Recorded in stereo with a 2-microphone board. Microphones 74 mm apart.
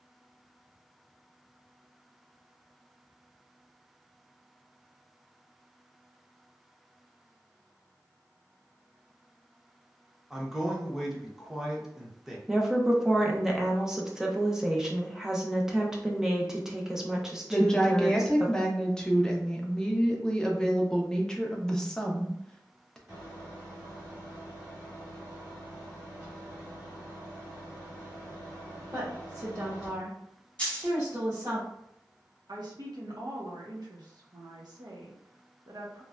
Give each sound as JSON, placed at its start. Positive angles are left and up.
{"t": 10.3, "sound": "a man speaking", "side_deg": -5, "distance_m": 0.8}
{"t": 12.5, "sound": "a woman speaking", "side_deg": -5, "distance_m": 0.6}
{"t": 17.5, "sound": "a woman speaking", "side_deg": 10, "distance_m": 0.5}
{"t": 23.1, "sound": "a microwave", "side_deg": -35, "distance_m": 1.6}
{"t": 28.9, "sound": "a woman speaking", "side_deg": -30, "distance_m": 1.1}
{"t": 30.6, "sound": "a dropped coin", "side_deg": 15, "distance_m": 1.0}
{"t": 32.5, "sound": "a woman speaking", "side_deg": -70, "distance_m": 0.9}